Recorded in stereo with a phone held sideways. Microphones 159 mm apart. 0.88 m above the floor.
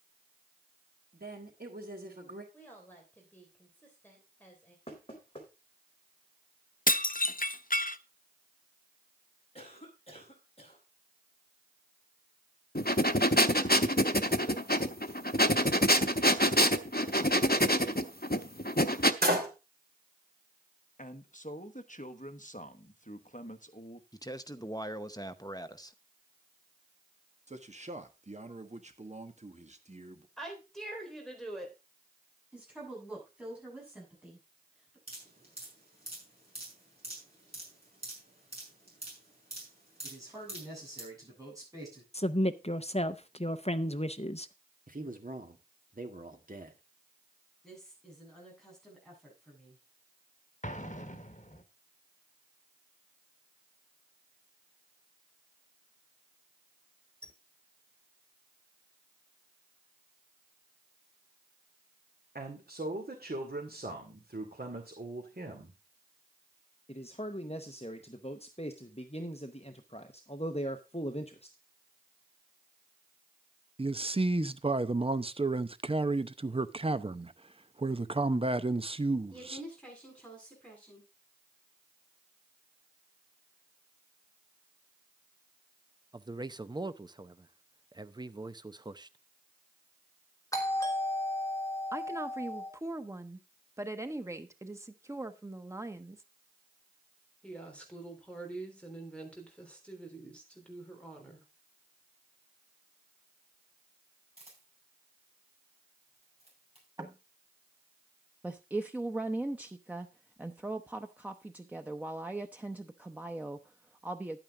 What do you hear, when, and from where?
1.1 s a woman speaking: 75° right (ahead or behind), 3 m
2.5 s a woman speaking: 10° left (ahead or behind), 3.5 m
4.9 s knocking: 35° left (ahead or behind), 4 m
6.9 s dishes clattering: 60° left (ahead or behind), 0.5 m
9.6 s a cough: 40° left (ahead or behind), 5 m
12.8 s breathing: 75° left (ahead or behind), 0.8 m
19.2 s a door slam: 75° right (ahead or behind), 2.5 m
21.0 s a man speaking: 55° left (ahead or behind), 1.1 m
24.1 s a man speaking: 25° left (ahead or behind), 0.8 m
27.5 s a man speaking: 45° right (ahead or behind), 1.4 m
30.4 s a woman speaking: centre (ahead or behind), 3.5 m
32.5 s a woman speaking: 10° right (ahead or behind), 7.5 m
35.1 s dripping: 40° right (ahead or behind), 6.5 m
40.0 s a man speaking: 20° right (ahead or behind), 8.5 m
42.1 s a woman speaking: 40° left (ahead or behind), 0.6 m
44.9 s a man speaking: 60° right (ahead or behind), 1.8 m
47.6 s a woman speaking: 5° left (ahead or behind), 7.5 m
50.6 s an explosion: 50° left (ahead or behind), 1.2 m
57.2 s a squeak: 15° right (ahead or behind), 1.1 m
62.4 s a man speaking: 75° right (ahead or behind), 2 m
66.9 s a man speaking: 40° left (ahead or behind), 0.8 m
73.8 s a man speaking: 35° right (ahead or behind), 0.6 m
79.3 s a woman speaking: 5° left (ahead or behind), 9 m
86.1 s a man speaking: 25° right (ahead or behind), 0.6 m
90.5 s a doorbell: 20° left (ahead or behind), 3 m
91.9 s a woman speaking: 20° right (ahead or behind), 1.0 m
97.4 s a woman speaking: 5° left (ahead or behind), 3.5 m
104.4 s a camera shutter: 40° right (ahead or behind), 5.5 m
107.0 s knocking: 25° right (ahead or behind), 1.7 m
108.4 s a woman speaking: 10° right (ahead or behind), 0.6 m